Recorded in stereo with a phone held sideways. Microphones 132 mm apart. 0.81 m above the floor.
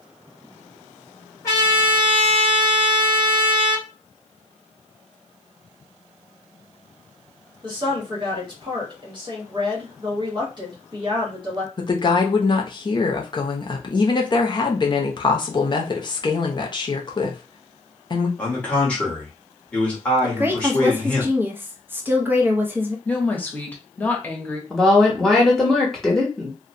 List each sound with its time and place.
1.4 s a trumpet: 25° left (ahead or behind), 1.5 m
7.6 s a woman speaking: 35° right (ahead or behind), 1.2 m
11.8 s a woman speaking: 35° left (ahead or behind), 0.6 m
18.4 s a man speaking: 10° left (ahead or behind), 1.4 m
20.2 s a woman speaking: 15° right (ahead or behind), 0.6 m
23.1 s a woman speaking: 10° left (ahead or behind), 0.8 m
24.7 s a woman speaking: 5° left (ahead or behind), 0.7 m